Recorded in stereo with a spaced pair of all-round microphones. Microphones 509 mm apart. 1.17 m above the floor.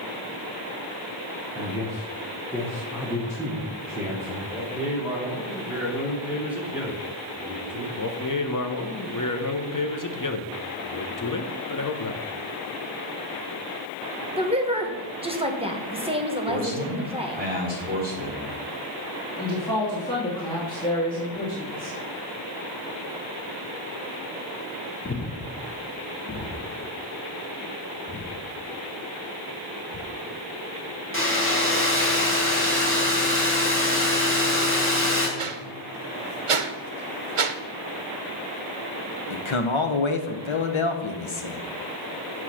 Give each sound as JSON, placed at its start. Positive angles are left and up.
{"t": 1.6, "sound": "a man speaking", "side_deg": -5, "distance_m": 1.2}
{"t": 4.5, "sound": "a man speaking", "side_deg": -5, "distance_m": 2.0}
{"t": 8.0, "sound": "a man speaking", "side_deg": 40, "distance_m": 0.8}
{"t": 14.4, "sound": "a woman speaking", "side_deg": -10, "distance_m": 1.0}
{"t": 16.5, "sound": "a man speaking", "side_deg": -15, "distance_m": 3.0}
{"t": 19.4, "sound": "a woman speaking", "side_deg": 10, "distance_m": 1.7}
{"t": 25.1, "sound": "breathing", "side_deg": 20, "distance_m": 0.7}
{"t": 31.1, "sound": "a hair dryer", "side_deg": 25, "distance_m": 1.7}
{"t": 35.4, "sound": "a whoosh", "side_deg": -75, "distance_m": 0.7}
{"t": 39.3, "sound": "a man speaking", "side_deg": 65, "distance_m": 0.9}